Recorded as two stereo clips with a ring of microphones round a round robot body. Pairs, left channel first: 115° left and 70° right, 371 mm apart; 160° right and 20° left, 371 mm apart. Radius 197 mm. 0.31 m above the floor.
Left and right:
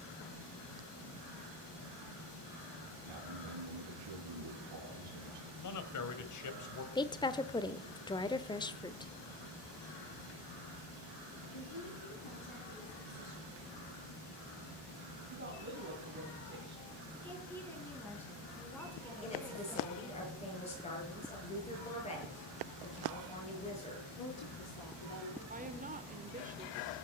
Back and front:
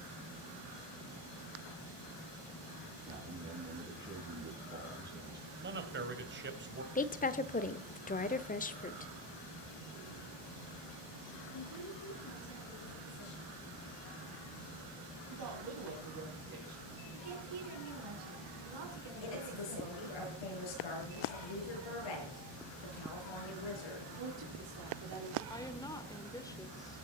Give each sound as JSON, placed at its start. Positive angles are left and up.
{"t": 3.1, "sound": "a man speaking", "azimuth_deg": -40, "distance_m": 5.5}
{"t": 5.6, "sound": "a man speaking", "azimuth_deg": 80, "distance_m": 2.0}
{"t": 7.0, "sound": "a woman speaking", "azimuth_deg": 175, "distance_m": 1.0}
{"t": 11.4, "sound": "a woman speaking", "azimuth_deg": 150, "distance_m": 9.0}
{"t": 15.3, "sound": "a woman speaking", "azimuth_deg": -10, "distance_m": 3.5}
{"t": 17.1, "sound": "a woman speaking", "azimuth_deg": 30, "distance_m": 5.0}
{"t": 19.2, "sound": "a woman speaking", "azimuth_deg": -175, "distance_m": 7.5}
{"t": 24.2, "sound": "a woman speaking", "azimuth_deg": 65, "distance_m": 6.5}
{"t": 25.5, "sound": "a woman speaking", "azimuth_deg": -90, "distance_m": 1.5}